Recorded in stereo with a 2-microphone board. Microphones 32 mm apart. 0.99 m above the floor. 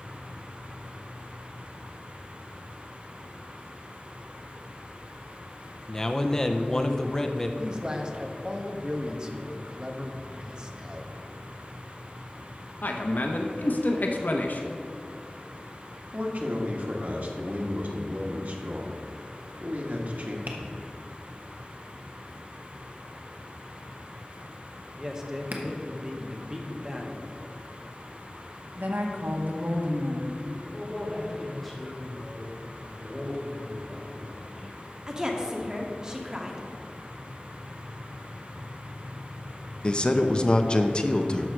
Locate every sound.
5.9 s a man speaking: 20° left (ahead or behind), 0.6 m
7.6 s a man speaking: 30° right (ahead or behind), 1.1 m
12.8 s a man speaking: 65° left (ahead or behind), 1.0 m
16.1 s a man speaking: 55° right (ahead or behind), 1.5 m
20.5 s tapping: 65° right (ahead or behind), 1.3 m
25.0 s a man speaking: 20° right (ahead or behind), 1.2 m
28.8 s a woman speaking: 80° right, 1.4 m
30.5 s a man speaking: 5° right (ahead or behind), 2.5 m
35.1 s a woman speaking: 30° right (ahead or behind), 1.6 m
39.8 s a man speaking: 30° left (ahead or behind), 0.8 m